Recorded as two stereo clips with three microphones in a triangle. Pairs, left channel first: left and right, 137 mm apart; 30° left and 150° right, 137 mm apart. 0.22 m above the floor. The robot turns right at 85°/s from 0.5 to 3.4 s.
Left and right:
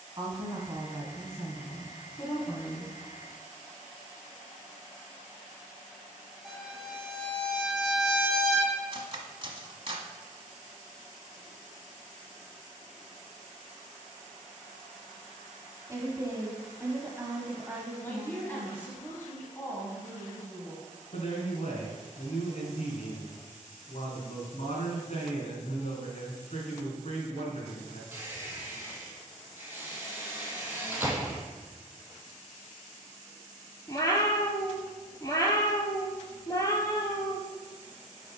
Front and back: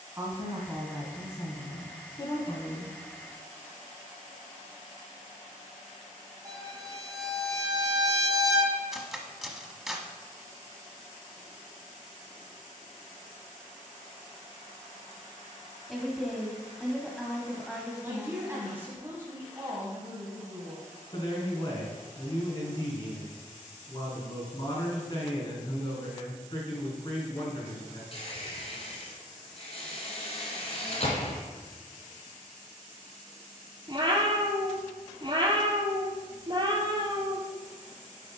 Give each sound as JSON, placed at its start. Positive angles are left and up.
{"t": 0.2, "sound": "a woman speaking", "azimuth_deg": -100, "distance_m": 1.2}
{"t": 6.5, "sound": "a violin", "azimuth_deg": 175, "distance_m": 1.8}
{"t": 8.9, "sound": "cutlery clinking", "azimuth_deg": -65, "distance_m": 1.0}
{"t": 15.9, "sound": "a woman speaking", "azimuth_deg": -65, "distance_m": 1.4}
{"t": 18.0, "sound": "a woman speaking", "azimuth_deg": 150, "distance_m": 1.3}
{"t": 21.1, "sound": "a man speaking", "azimuth_deg": 80, "distance_m": 2.5}
{"t": 28.1, "sound": "a squeak", "azimuth_deg": -10, "distance_m": 2.5}
{"t": 33.9, "sound": "a cat meowing", "azimuth_deg": 155, "distance_m": 1.4}